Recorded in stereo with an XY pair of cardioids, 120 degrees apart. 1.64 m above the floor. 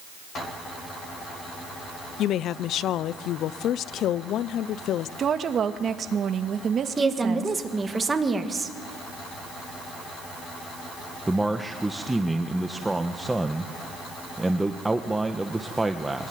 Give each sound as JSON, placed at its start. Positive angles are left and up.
{"t": 2.2, "sound": "a woman speaking", "azimuth_deg": 65, "distance_m": 0.7}
{"t": 5.2, "sound": "a woman speaking", "azimuth_deg": -45, "distance_m": 1.8}
{"t": 7.0, "sound": "a woman speaking", "azimuth_deg": -20, "distance_m": 2.5}
{"t": 11.3, "sound": "a man speaking", "azimuth_deg": -10, "distance_m": 1.2}